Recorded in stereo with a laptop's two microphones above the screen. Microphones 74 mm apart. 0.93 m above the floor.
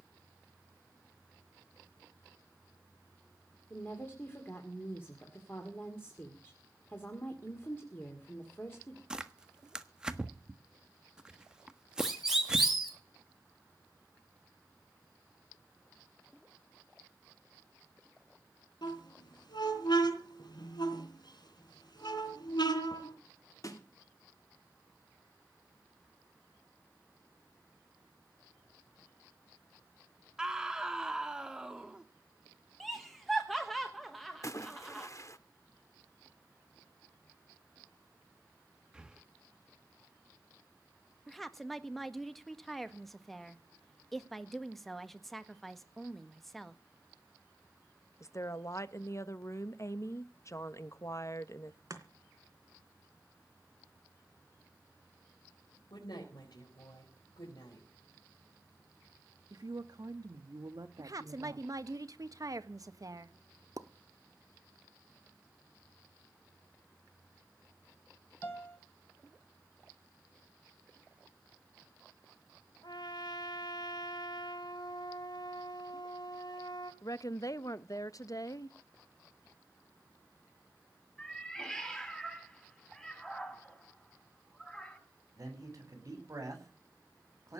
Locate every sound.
3.7 s a woman speaking: 30° left (ahead or behind), 2.5 m
9.1 s tearing paper: 10° right (ahead or behind), 1.3 m
12.0 s a siren: 5° right (ahead or behind), 5.5 m
18.8 s a squeak: 80° left, 3.5 m
23.6 s a snare drum: 50° left (ahead or behind), 2.5 m
30.4 s a scream: 10° right (ahead or behind), 2.5 m
32.8 s laughter: centre (ahead or behind), 1.0 m
34.4 s a splash: 45° left (ahead or behind), 0.9 m
38.9 s breathing: 10° right (ahead or behind), 0.8 m
41.3 s a woman speaking: 5° left (ahead or behind), 1.5 m
48.2 s a woman speaking: 45° left (ahead or behind), 1.2 m
51.9 s chopping: 45° right (ahead or behind), 3 m
55.9 s a woman speaking: 75° left (ahead or behind), 4.5 m
59.5 s a woman speaking: 60° right (ahead or behind), 1.4 m
61.0 s a woman speaking: 55° right (ahead or behind), 1.3 m
63.8 s a pop: 50° right (ahead or behind), 0.8 m
68.4 s a piano: 30° left (ahead or behind), 2.5 m
72.8 s a trumpet: 80° left, 1.8 m
77.0 s a woman speaking: 50° left (ahead or behind), 0.6 m
81.2 s a cat meowing: 10° left (ahead or behind), 2.5 m
85.4 s a man speaking: 45° right (ahead or behind), 8 m